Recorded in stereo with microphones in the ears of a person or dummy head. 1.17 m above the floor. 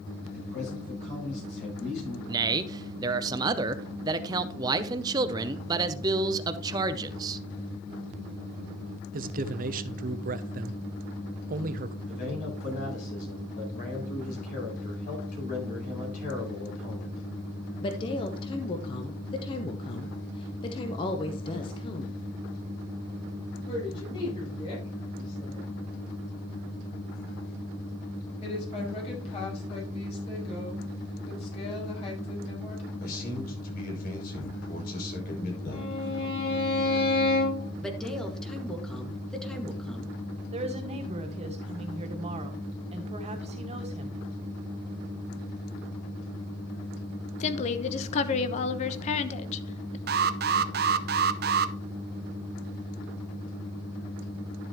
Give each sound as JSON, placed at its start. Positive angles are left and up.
{"t": 0.3, "sound": "a man speaking", "side_deg": 45, "distance_m": 8.0}
{"t": 2.3, "sound": "a man speaking", "side_deg": -25, "distance_m": 0.6}
{"t": 9.1, "sound": "a man speaking", "side_deg": -50, "distance_m": 0.8}
{"t": 12.1, "sound": "a man speaking", "side_deg": 50, "distance_m": 7.5}
{"t": 17.8, "sound": "a woman speaking", "side_deg": 30, "distance_m": 0.9}
{"t": 23.7, "sound": "a woman speaking", "side_deg": 30, "distance_m": 8.0}
{"t": 28.4, "sound": "a woman speaking", "side_deg": 35, "distance_m": 6.5}
{"t": 33.0, "sound": "a man speaking", "side_deg": 55, "distance_m": 6.0}
{"t": 35.7, "sound": "a violin", "side_deg": 30, "distance_m": 7.5}
{"t": 37.8, "sound": "a woman speaking", "side_deg": 5, "distance_m": 2.0}
{"t": 40.5, "sound": "a woman speaking", "side_deg": -35, "distance_m": 1.6}
{"t": 47.4, "sound": "a woman speaking", "side_deg": 40, "distance_m": 1.0}
{"t": 50.1, "sound": "an alarm", "side_deg": -55, "distance_m": 0.7}